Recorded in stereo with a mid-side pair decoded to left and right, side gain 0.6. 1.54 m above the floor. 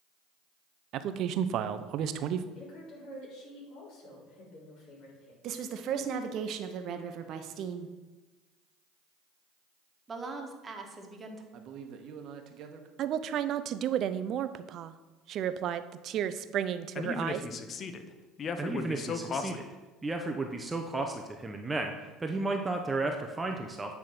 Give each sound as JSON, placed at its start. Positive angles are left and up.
{"t": 0.9, "sound": "a man speaking", "azimuth_deg": -60, "distance_m": 0.6}
{"t": 2.5, "sound": "a woman speaking", "azimuth_deg": 60, "distance_m": 3.5}
{"t": 5.4, "sound": "a woman speaking", "azimuth_deg": -55, "distance_m": 0.9}
{"t": 10.1, "sound": "a woman speaking", "azimuth_deg": -25, "distance_m": 1.4}
{"t": 11.5, "sound": "a man speaking", "azimuth_deg": -60, "distance_m": 1.2}
{"t": 13.0, "sound": "a woman speaking", "azimuth_deg": -55, "distance_m": 0.5}
{"t": 16.9, "sound": "a man speaking", "azimuth_deg": 40, "distance_m": 0.9}
{"t": 18.6, "sound": "a man speaking", "azimuth_deg": -15, "distance_m": 0.7}